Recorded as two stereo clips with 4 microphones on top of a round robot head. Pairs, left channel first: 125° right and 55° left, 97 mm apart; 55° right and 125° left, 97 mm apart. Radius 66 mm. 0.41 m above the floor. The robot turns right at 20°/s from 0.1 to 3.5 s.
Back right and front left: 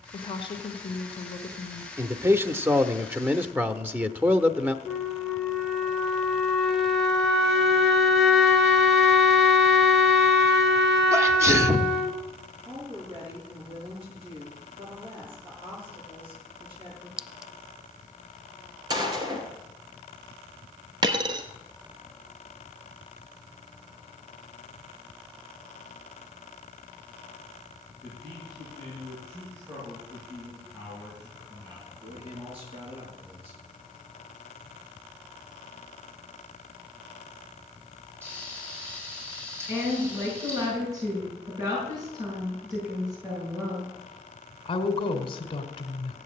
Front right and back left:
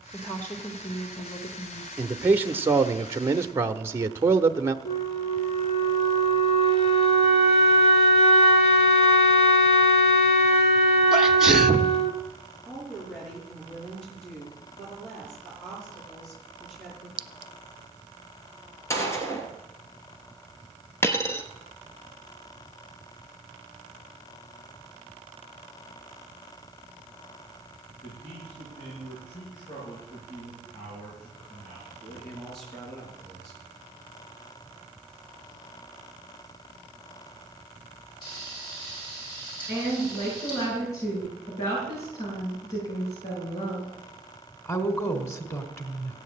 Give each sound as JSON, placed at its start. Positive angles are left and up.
{"t": 0.1, "sound": "a woman speaking", "azimuth_deg": -130, "distance_m": 1.5}
{"t": 2.0, "sound": "a man speaking", "azimuth_deg": 70, "distance_m": 0.8}
{"t": 4.8, "sound": "a flute", "azimuth_deg": -30, "distance_m": 1.4}
{"t": 11.1, "sound": "a sneeze", "azimuth_deg": 40, "distance_m": 1.3}
{"t": 12.7, "sound": "a woman speaking", "azimuth_deg": 25, "distance_m": 8.0}
{"t": 17.2, "sound": "a clink", "azimuth_deg": 135, "distance_m": 0.7}
{"t": 18.9, "sound": "a gunshot", "azimuth_deg": 5, "distance_m": 2.5}
{"t": 21.0, "sound": "a dropped coin", "azimuth_deg": 10, "distance_m": 1.1}
{"t": 28.0, "sound": "a man speaking", "azimuth_deg": 0, "distance_m": 7.5}
{"t": 32.0, "sound": "a man speaking", "azimuth_deg": 25, "distance_m": 8.5}
{"t": 38.2, "sound": "frying", "azimuth_deg": -10, "distance_m": 9.0}
{"t": 39.7, "sound": "a woman speaking", "azimuth_deg": 0, "distance_m": 7.0}
{"t": 44.6, "sound": "a woman speaking", "azimuth_deg": -115, "distance_m": 1.9}